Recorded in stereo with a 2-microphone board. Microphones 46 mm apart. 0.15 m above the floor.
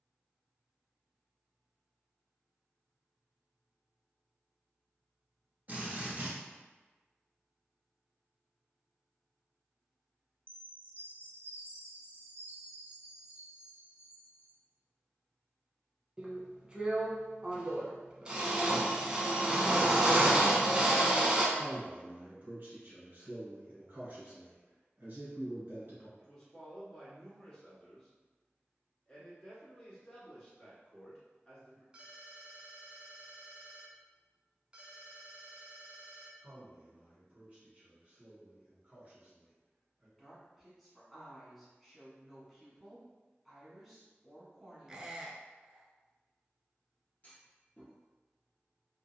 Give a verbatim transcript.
You drill on door. Paula and I approached each other slowly and cautiously, as if we were bent upon. It was followed by numerous others, and it definitely established that court as the Conley and I approached each other slowly and cautiously. Dark pits for eyes showed no pupil, iris, or cornea.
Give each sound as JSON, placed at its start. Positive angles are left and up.
{"t": 5.7, "sound": "a drill", "side_deg": -40, "distance_m": 1.6}
{"t": 10.5, "sound": "a chime", "side_deg": -60, "distance_m": 1.1}
{"t": 16.2, "sound": "a drill", "side_deg": -25, "distance_m": 0.6}
{"t": 21.6, "sound": "a man speaking", "side_deg": -45, "distance_m": 1.8}
{"t": 26.2, "sound": "a man speaking", "side_deg": 10, "distance_m": 1.4}
{"t": 31.9, "sound": "a ringtone", "side_deg": -25, "distance_m": 0.6}
{"t": 36.4, "sound": "a man speaking", "side_deg": -30, "distance_m": 1.6}
{"t": 40.2, "sound": "a woman speaking", "side_deg": 0, "distance_m": 1.1}
{"t": 44.9, "sound": "a squeak", "side_deg": -15, "distance_m": 0.5}
{"t": 47.2, "sound": "a clunk", "side_deg": 40, "distance_m": 1.5}